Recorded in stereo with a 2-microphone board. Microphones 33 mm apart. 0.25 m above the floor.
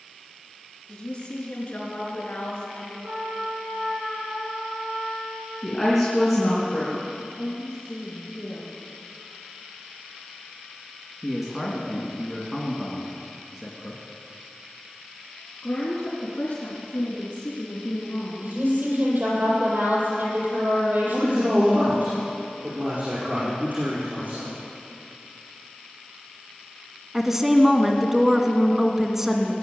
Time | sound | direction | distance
0.9 | a woman speaking | 45° left (ahead or behind) | 4.5 m
3.0 | a trumpet | 80° right | 4.5 m
5.6 | a woman speaking | 5° left (ahead or behind) | 3 m
7.1 | a woman speaking | 20° left (ahead or behind) | 5 m
11.2 | a man speaking | centre (ahead or behind) | 2 m
15.6 | a woman speaking | 45° left (ahead or behind) | 3 m
18.4 | a woman speaking | 65° right (ahead or behind) | 6.5 m
21.1 | a man speaking | 55° right (ahead or behind) | 5 m
27.1 | a woman speaking | 10° right (ahead or behind) | 2 m